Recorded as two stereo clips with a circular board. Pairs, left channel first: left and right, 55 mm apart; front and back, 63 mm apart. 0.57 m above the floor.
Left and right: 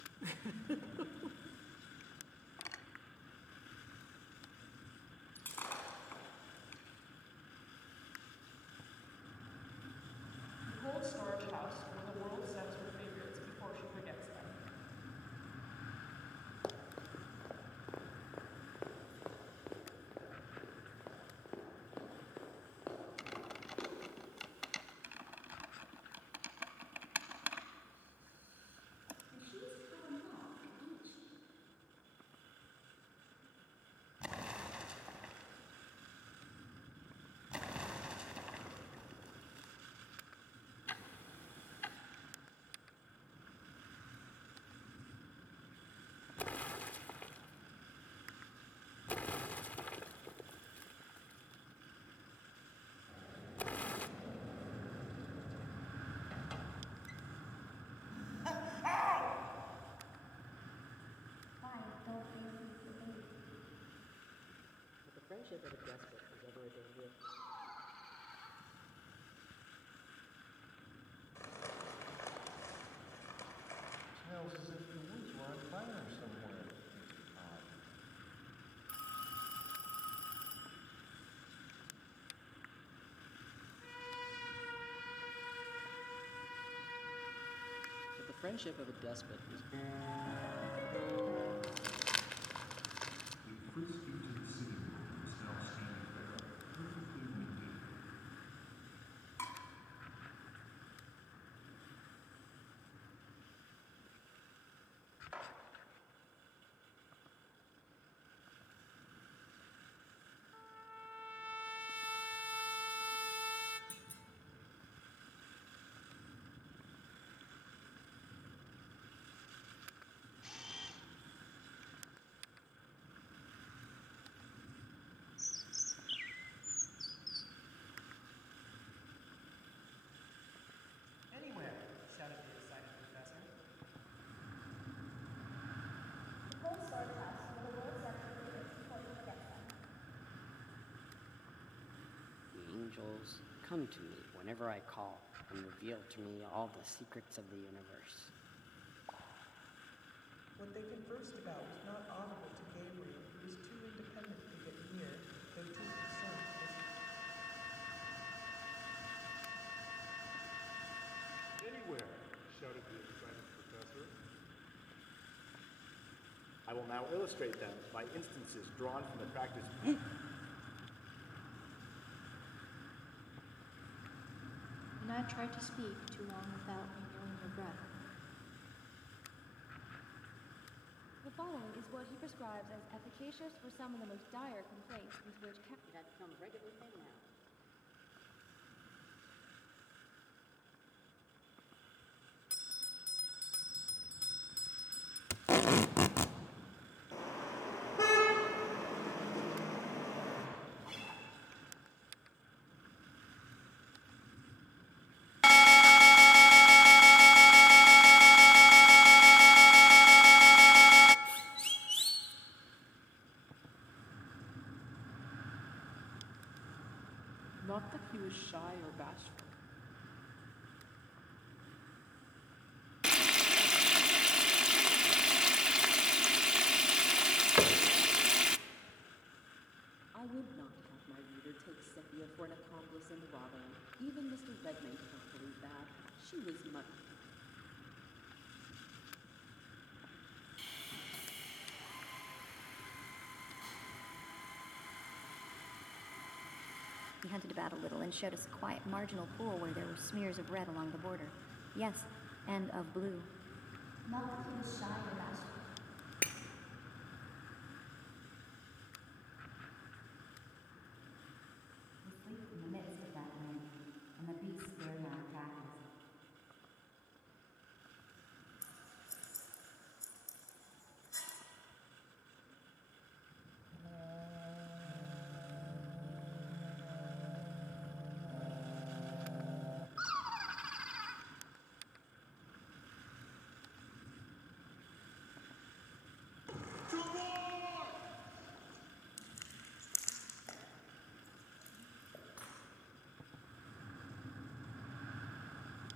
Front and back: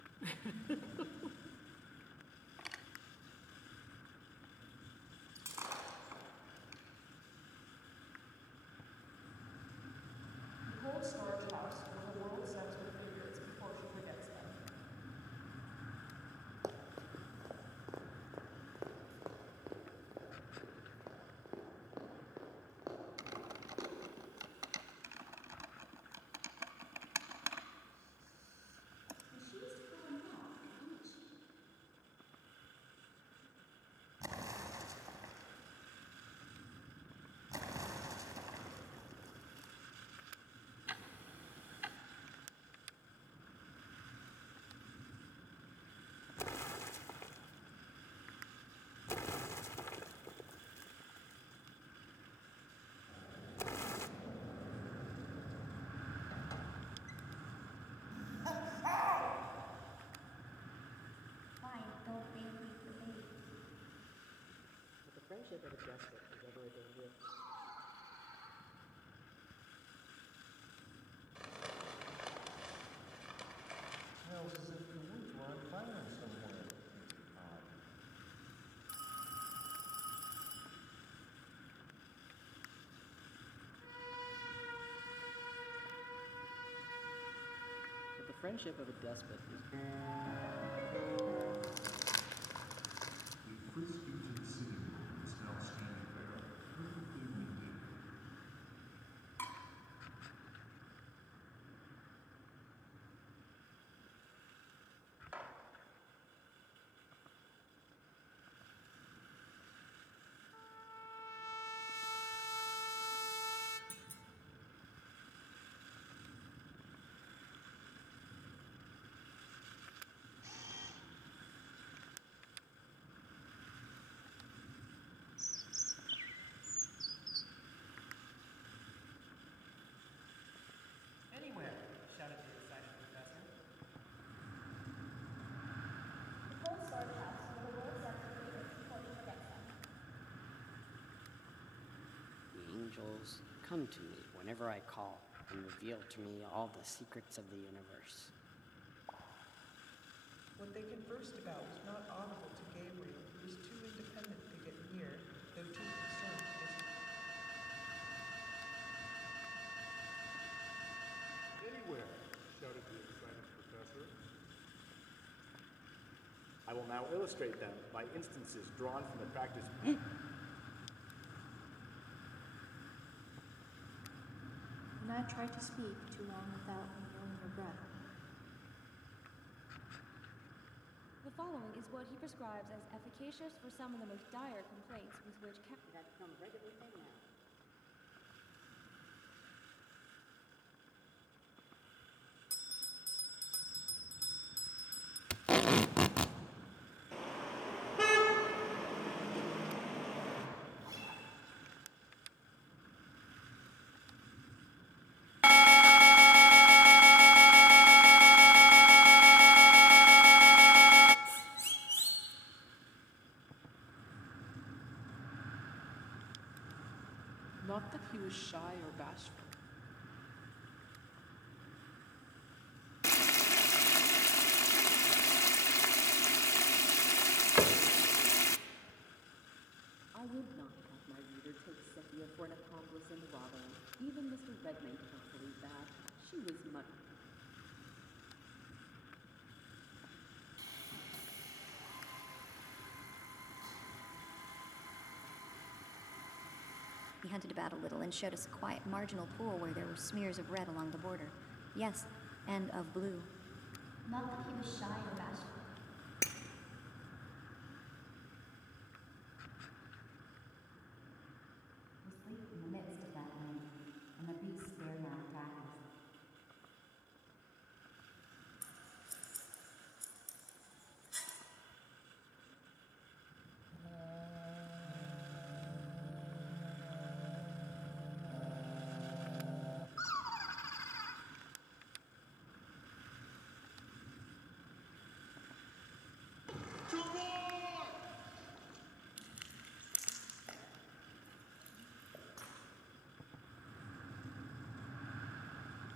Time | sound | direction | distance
0.2 | a giggle | 60° right | 1.1 m
2.6 | cutlery clinking | 90° left | 0.6 m
5.3 | breaking glass | 140° left | 3.5 m
10.7 | a woman speaking | 160° left | 4.5 m
16.6 | running footsteps | 160° left | 1.3 m
23.2 | typing on a keyboard | 170° left | 0.9 m
25.0 | typing on a keyboard | 140° right | 1.1 m
29.3 | a woman speaking | 35° right | 8.5 m
34.2 | an explosion | 160° right | 2.5 m
40.9 | ticking | 125° left | 1.2 m
46.4 | an explosion | 35° left | 1.0 m
53.1 | a sliding door | 10° right | 1.7 m
58.1 | laughter | 165° right | 4.5 m
61.6 | a woman speaking | 75° left | 4 m
65.1 | a man speaking | 140° right | 1.3 m
67.2 | laughter | 175° left | 3.5 m
71.3 | crumpling | 100° left | 2.5 m
74.2 | a man speaking | 160° right | 3 m
78.9 | a phone ringing | 160° left | 3.5 m
83.8 | a trumpet | 175° left | 6.5 m
88.2 | a man speaking | 20° left | 0.7 m
89.7 | a piano | 130° left | 4.5 m
91.6 | crumpling | 15° left | 0.9 m
93.5 | a man speaking | 140° left | 7 m
99.4 | dishes clattering | 50° left | 3 m
105.3 | a gunshot | 135° right | 1.4 m
110.5 | a trumpet | 30° right | 1.1 m
113.9 | a clunk | 45° left | 1.6 m
120.4 | a camera shutter | 170° right | 1.3 m
125.4 | a bird | straight behind | 0.5 m
131.3 | a man speaking | 125° right | 3.5 m
136.5 | a woman speaking | 125° left | 3.5 m
142.5 | a man speaking | 80° right | 0.6 m
149.1 | a pop | 60° right | 2.5 m
150.6 | a woman speaking | 85° left | 3.5 m
155.8 | an alarm | 100° right | 7.5 m
161.6 | a man speaking | 30° left | 1.6 m
166.7 | a man speaking | 135° left | 1.4 m
169.8 | breathing | 55° right | 0.9 m
175.0 | a woman speaking | 150° left | 1.3 m
181.2 | a woman speaking | 80° left | 1.1 m
185.9 | a woman speaking | 165° right | 1.8 m
192.5 | a bell | 20° right | 1.1 m
195.3 | tape being pulled | 65° left | 0.6 m
197.1 | a car horn | 85° left | 5.5 m
200.8 | a guitar | 170° right | 4 m
205.4 | an alarm | 175° right | 0.5 m
211.2 | a siren | 35° left | 2 m
217.6 | a woman speaking | 85° right | 1.2 m
223.0 | frying | 15° right | 0.6 m
227.6 | a cupboard door | 125° right | 1.1 m
230.1 | a woman speaking | 175° left | 1.2 m
240.6 | sawing | 175° left | 2.5 m
247.2 | a woman speaking | 95° right | 0.6 m
254.1 | a woman speaking | 105° right | 5 m
256.2 | breaking glass | 30° left | 1.3 m
262.0 | a woman speaking | 45° right | 4 m
268.6 | scissors | 95° left | 4 m
273.7 | singing | 90° right | 0.8 m
280.0 | laughter | 25° right | 1.1 m
286.5 | a shout | 110° right | 2 m
289.2 | crushing | 110° left | 3 m
292.4 | breaking glass | 155° right | 10 m